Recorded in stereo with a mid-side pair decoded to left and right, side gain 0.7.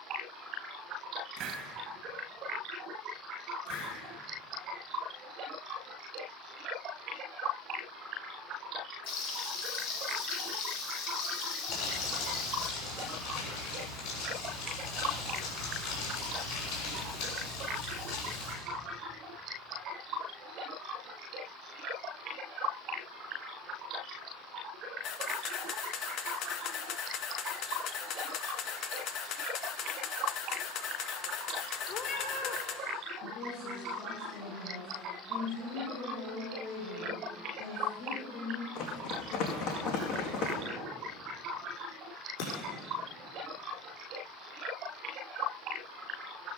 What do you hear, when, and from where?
1.4 s a hiss: 50° right, 2.5 m
3.7 s a hiss: 65° left, 4.5 m
9.1 s frying: 70° left, 4 m
11.7 s crumpling: 65° left, 7 m
25.0 s a camera shutter: 55° left, 1.5 m
31.9 s a cat meowing: 50° left, 2 m
33.2 s a woman speaking: 55° left, 6.5 m
38.8 s running footsteps: 65° left, 4.5 m
42.4 s breaking glass: 65° left, 7 m